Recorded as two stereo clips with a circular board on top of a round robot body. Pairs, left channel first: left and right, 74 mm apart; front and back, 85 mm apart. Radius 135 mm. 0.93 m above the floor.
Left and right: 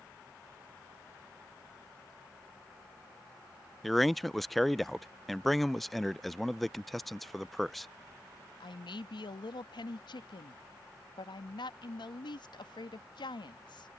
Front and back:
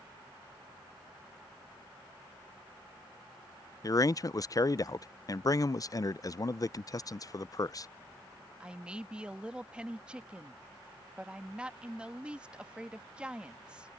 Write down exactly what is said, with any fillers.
The arrangement was carried out, and Brigham was entered as one of the contestants for the purse. I may be a little penny chicken, but I'm not in the least afraid of giants.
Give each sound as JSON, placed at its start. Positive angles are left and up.
{"t": 3.8, "sound": "a man speaking", "azimuth_deg": 5}
{"t": 8.6, "sound": "a man speaking", "azimuth_deg": 100}